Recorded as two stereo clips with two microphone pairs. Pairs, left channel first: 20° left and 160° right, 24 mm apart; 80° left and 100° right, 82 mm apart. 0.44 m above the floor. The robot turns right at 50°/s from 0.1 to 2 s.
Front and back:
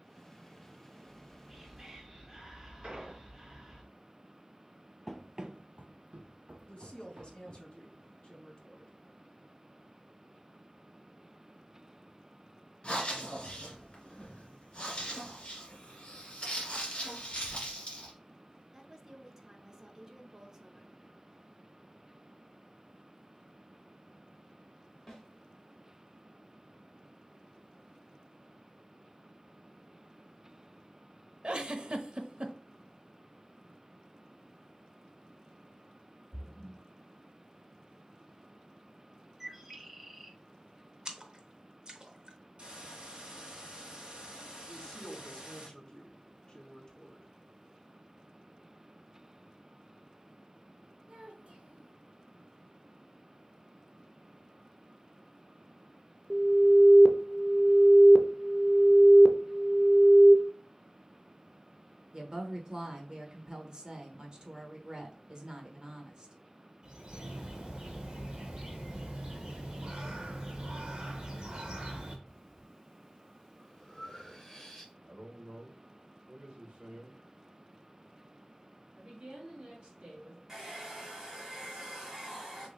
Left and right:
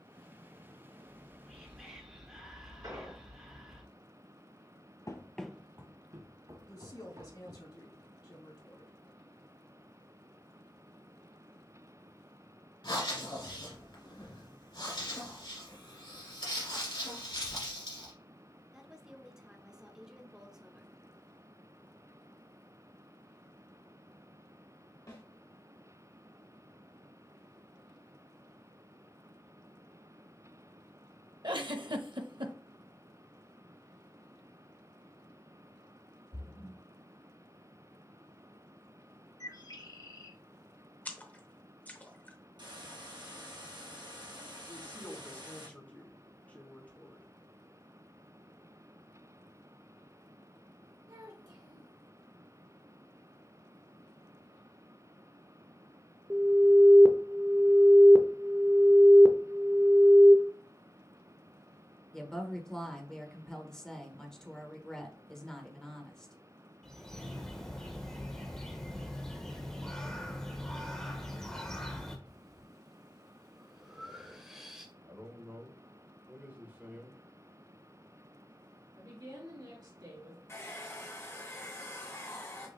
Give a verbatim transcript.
Lucille has answered you, Jim retorted. That was the only time I saw Adrian Bolsover. Lucille has answered you, Jim retorted. The above reply, we are compelled to say, much to our regret, is not even honest. I don't know. What is he saying? I began the next day with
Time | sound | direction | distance
1.1 | whispering | 150° left | 1.0 m
2.8 | an explosion | 135° right | 2.5 m
5.1 | running footsteps | 100° left | 0.5 m
6.7 | a woman speaking | 70° left | 2 m
12.8 | breathing | 65° left | 1.9 m
18.7 | a woman speaking | 165° right | 0.7 m
25.1 | a snare drum | 95° left | 2 m
31.4 | a giggle | 115° right | 0.6 m
36.3 | a splash | 125° right | 2.5 m
39.4 | a bird | 120° left | 0.7 m
41.0 | a splash | 150° left | 0.7 m
42.6 | a hiss | 125° right | 2.5 m
44.7 | a woman speaking | 30° left | 1.0 m
51.1 | a child speaking | 130° right | 1.2 m
56.3 | an alarm | 100° right | 0.5 m
62.1 | a woman speaking | 160° left | 1.1 m
66.8 | a bird | 160° left | 1.0 m
72.3 | breathing | 35° right | 1.3 m
75.0 | a man speaking | 160° right | 1.1 m
79.0 | a woman speaking | 120° right | 2.5 m
80.5 | a hair dryer | 130° left | 1.8 m